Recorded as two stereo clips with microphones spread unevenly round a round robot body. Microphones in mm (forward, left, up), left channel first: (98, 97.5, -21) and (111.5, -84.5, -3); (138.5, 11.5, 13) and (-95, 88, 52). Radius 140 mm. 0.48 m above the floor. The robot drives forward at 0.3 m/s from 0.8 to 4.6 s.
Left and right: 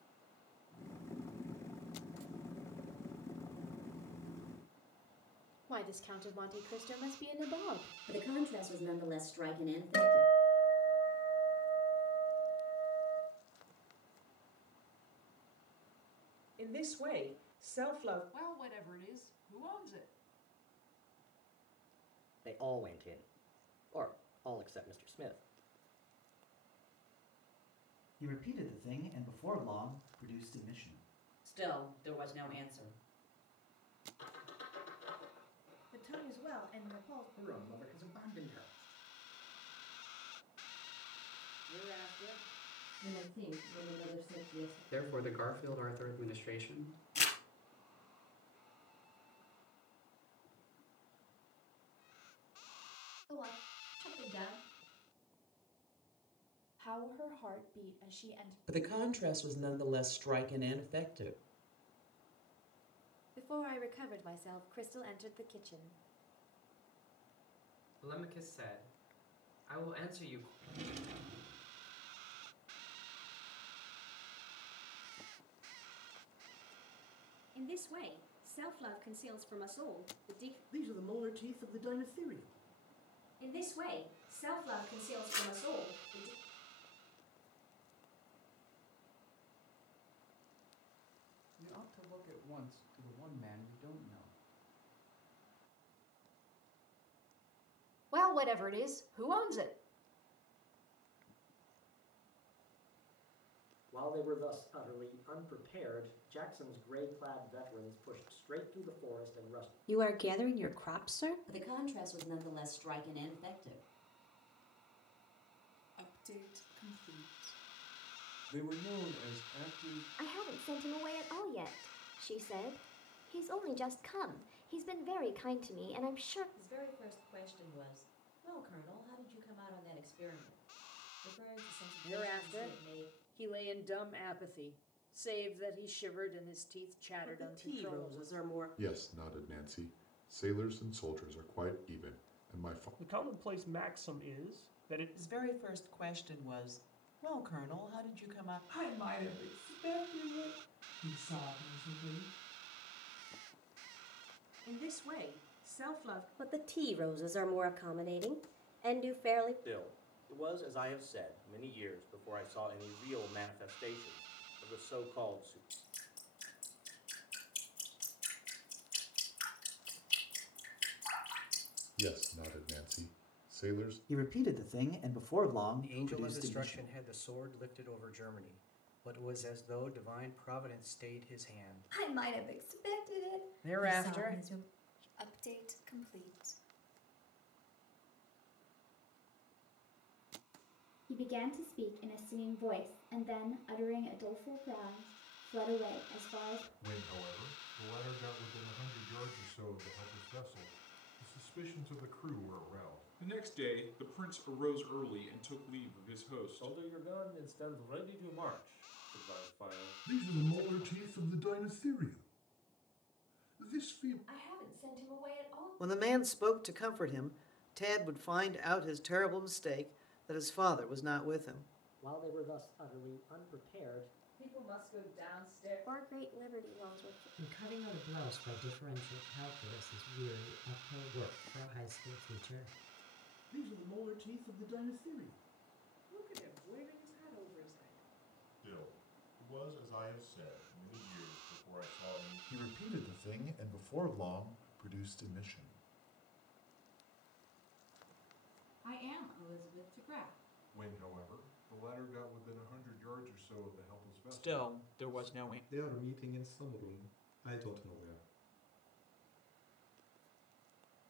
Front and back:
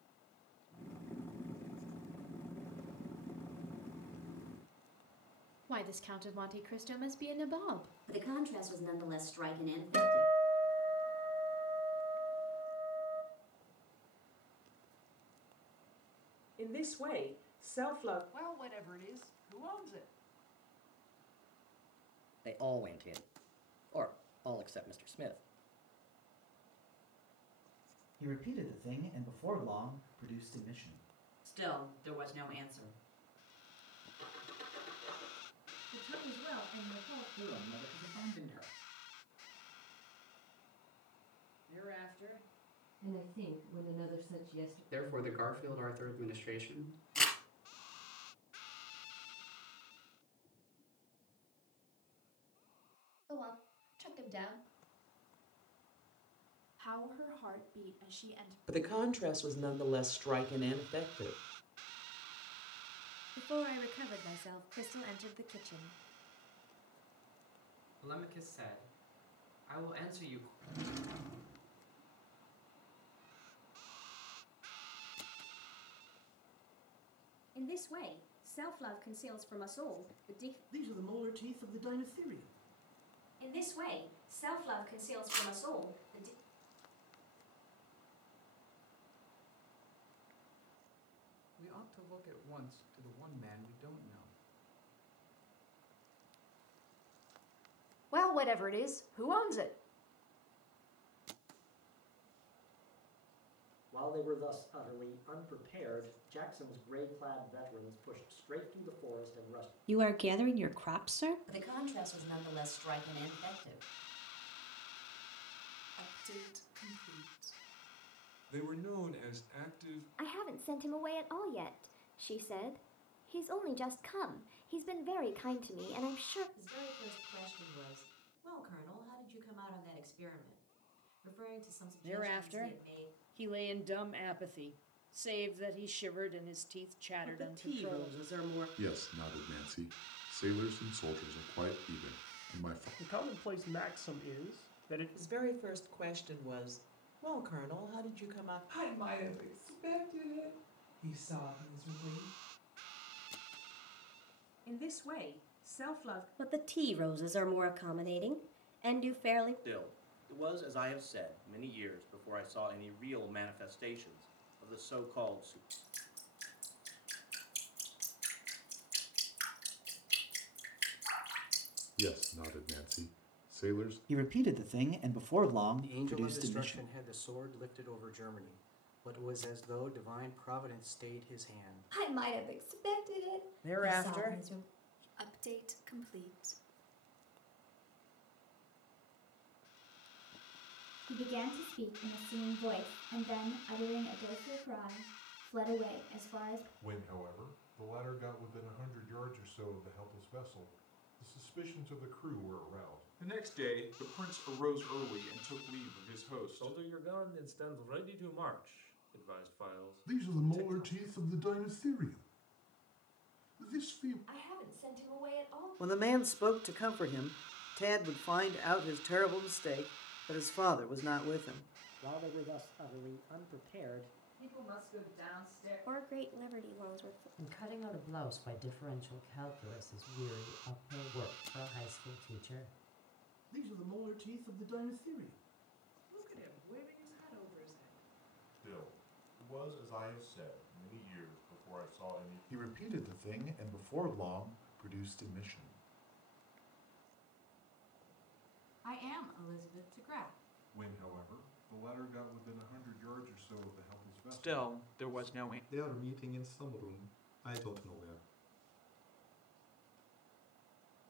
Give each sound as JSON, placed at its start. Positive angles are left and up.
{"t": 5.7, "sound": "a woman speaking", "azimuth_deg": 145, "distance_m": 1.1}
{"t": 8.1, "sound": "a woman speaking", "azimuth_deg": 140, "distance_m": 6.5}
{"t": 9.9, "sound": "a guitar", "azimuth_deg": 100, "distance_m": 4.5}
{"t": 16.6, "sound": "a man speaking", "azimuth_deg": -110, "distance_m": 1.1}
{"t": 18.3, "sound": "a woman speaking", "azimuth_deg": 65, "distance_m": 2.5}
{"t": 22.4, "sound": "a man speaking", "azimuth_deg": -170, "distance_m": 0.7}
{"t": 28.2, "sound": "a man speaking", "azimuth_deg": 115, "distance_m": 2.0}
{"t": 31.4, "sound": "a woman speaking", "azimuth_deg": 150, "distance_m": 6.5}
{"t": 34.2, "sound": "a squeak", "azimuth_deg": 105, "distance_m": 4.0}
{"t": 35.9, "sound": "a woman speaking", "azimuth_deg": 125, "distance_m": 6.5}
{"t": 37.4, "sound": "a man speaking", "azimuth_deg": 120, "distance_m": 6.0}
{"t": 41.7, "sound": "a woman speaking", "azimuth_deg": 140, "distance_m": 7.0}
{"t": 43.0, "sound": "a woman speaking", "azimuth_deg": 160, "distance_m": 5.0}
{"t": 44.9, "sound": "a man speaking", "azimuth_deg": 110, "distance_m": 5.0}
{"t": 47.1, "sound": "crumpling", "azimuth_deg": 70, "distance_m": 3.5}
{"t": 53.3, "sound": "a woman speaking", "azimuth_deg": 80, "distance_m": 3.5}
{"t": 56.8, "sound": "a woman speaking", "azimuth_deg": 165, "distance_m": 1.9}
{"t": 58.7, "sound": "a woman speaking", "azimuth_deg": -105, "distance_m": 1.1}
{"t": 63.4, "sound": "a woman speaking", "azimuth_deg": 155, "distance_m": 1.0}
{"t": 68.0, "sound": "a man speaking", "azimuth_deg": 120, "distance_m": 5.0}
{"t": 70.6, "sound": "a drawer", "azimuth_deg": -115, "distance_m": 0.6}
{"t": 77.5, "sound": "a man speaking", "azimuth_deg": -50, "distance_m": 1.3}
{"t": 80.7, "sound": "a man speaking", "azimuth_deg": 135, "distance_m": 4.5}
{"t": 83.4, "sound": "a man speaking", "azimuth_deg": 150, "distance_m": 5.0}
{"t": 85.3, "sound": "crumpling", "azimuth_deg": 145, "distance_m": 4.0}
{"t": 91.6, "sound": "a man speaking", "azimuth_deg": 145, "distance_m": 2.0}
{"t": 98.1, "sound": "a woman speaking", "azimuth_deg": -35, "distance_m": 0.8}
{"t": 103.9, "sound": "a man speaking", "azimuth_deg": 110, "distance_m": 5.0}
{"t": 109.9, "sound": "a woman speaking", "azimuth_deg": 110, "distance_m": 0.7}
{"t": 111.5, "sound": "a woman speaking", "azimuth_deg": 155, "distance_m": 3.0}
{"t": 116.0, "sound": "a woman speaking", "azimuth_deg": 155, "distance_m": 2.0}
{"t": 118.5, "sound": "a man speaking", "azimuth_deg": 155, "distance_m": 1.6}
{"t": 120.2, "sound": "a woman speaking", "azimuth_deg": 30, "distance_m": 0.8}
{"t": 126.6, "sound": "a woman speaking", "azimuth_deg": 155, "distance_m": 4.5}
{"t": 132.0, "sound": "a woman speaking", "azimuth_deg": 130, "distance_m": 0.7}
{"t": 137.2, "sound": "a woman speaking", "azimuth_deg": 150, "distance_m": 0.9}
{"t": 138.8, "sound": "a man speaking", "azimuth_deg": 170, "distance_m": 1.2}
{"t": 143.0, "sound": "a man speaking", "azimuth_deg": -45, "distance_m": 0.7}
{"t": 145.2, "sound": "a woman speaking", "azimuth_deg": 110, "distance_m": 1.5}
{"t": 148.7, "sound": "a woman speaking", "azimuth_deg": 110, "distance_m": 3.0}
{"t": 154.7, "sound": "a man speaking", "azimuth_deg": -30, "distance_m": 1.3}
{"t": 156.4, "sound": "a woman speaking", "azimuth_deg": -165, "distance_m": 0.7}
{"t": 159.7, "sound": "a man speaking", "azimuth_deg": 150, "distance_m": 1.1}
{"t": 165.7, "sound": "dripping", "azimuth_deg": 115, "distance_m": 6.0}
{"t": 172.0, "sound": "a man speaking", "azimuth_deg": -105, "distance_m": 0.9}
{"t": 174.1, "sound": "a man speaking", "azimuth_deg": 120, "distance_m": 0.7}
{"t": 175.8, "sound": "a man speaking", "azimuth_deg": 90, "distance_m": 1.7}
{"t": 181.9, "sound": "a woman speaking", "azimuth_deg": 85, "distance_m": 3.0}
{"t": 183.6, "sound": "a woman speaking", "azimuth_deg": 25, "distance_m": 1.0}
{"t": 185.2, "sound": "a woman speaking", "azimuth_deg": 130, "distance_m": 1.3}
{"t": 191.1, "sound": "a woman speaking", "azimuth_deg": 140, "distance_m": 5.0}
{"t": 196.8, "sound": "a man speaking", "azimuth_deg": 100, "distance_m": 3.5}
{"t": 203.2, "sound": "a man speaking", "azimuth_deg": 75, "distance_m": 4.0}
{"t": 206.6, "sound": "a man speaking", "azimuth_deg": 150, "distance_m": 1.7}
{"t": 210.1, "sound": "a man speaking", "azimuth_deg": 75, "distance_m": 3.0}
{"t": 214.3, "sound": "a woman speaking", "azimuth_deg": 160, "distance_m": 3.0}
{"t": 215.8, "sound": "a man speaking", "azimuth_deg": 20, "distance_m": 0.7}
{"t": 222.0, "sound": "a man speaking", "azimuth_deg": 115, "distance_m": 0.7}
{"t": 224.4, "sound": "a woman speaking", "azimuth_deg": 155, "distance_m": 5.0}
{"t": 225.9, "sound": "a woman speaking", "azimuth_deg": 110, "distance_m": 0.8}
{"t": 227.4, "sound": "a woman speaking", "azimuth_deg": -85, "distance_m": 1.4}
{"t": 233.5, "sound": "a man speaking", "azimuth_deg": 160, "distance_m": 6.0}
{"t": 236.1, "sound": "a woman speaking", "azimuth_deg": 145, "distance_m": 7.0}
{"t": 238.6, "sound": "a man speaking", "azimuth_deg": 60, "distance_m": 4.5}
{"t": 242.5, "sound": "a man speaking", "azimuth_deg": 70, "distance_m": 1.5}
{"t": 248.8, "sound": "a woman speaking", "azimuth_deg": 165, "distance_m": 4.5}
{"t": 250.7, "sound": "a man speaking", "azimuth_deg": 125, "distance_m": 4.5}
{"t": 254.3, "sound": "a woman speaking", "azimuth_deg": 55, "distance_m": 0.9}
{"t": 255.7, "sound": "a man speaking", "azimuth_deg": 70, "distance_m": 4.0}